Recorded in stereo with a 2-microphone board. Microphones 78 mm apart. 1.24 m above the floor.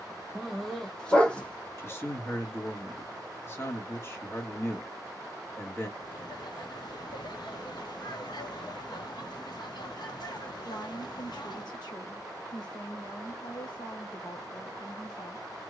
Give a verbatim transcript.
She soon heard a door move, the sound of which she hardly knew, and then flying from tree to tree, he sang melancholy songs about her and himself.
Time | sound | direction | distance
0.3 | a dog barking | 5° right (ahead or behind) | 0.8 m
1.8 | a man speaking | 35° left (ahead or behind) | 1.3 m
6.0 | laughter | 65° left (ahead or behind) | 0.9 m
10.7 | a woman speaking | 65° left (ahead or behind) | 1.0 m